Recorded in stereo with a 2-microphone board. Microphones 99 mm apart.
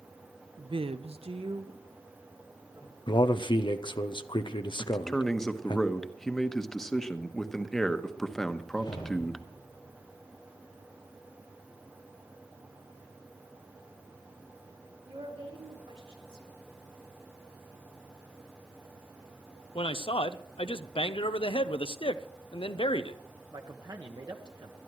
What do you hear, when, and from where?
0.6 s a woman speaking: 40° right (ahead or behind), 0.8 m
3.1 s a man speaking: 50° left (ahead or behind), 0.6 m
4.8 s a man speaking: 5° left (ahead or behind), 1.0 m
8.7 s a whoosh: 50° left (ahead or behind), 4.5 m
15.1 s a woman speaking: 75° right (ahead or behind), 3.5 m
19.8 s a man speaking: 60° left (ahead or behind), 0.6 m
23.5 s a man speaking: 45° right (ahead or behind), 1.0 m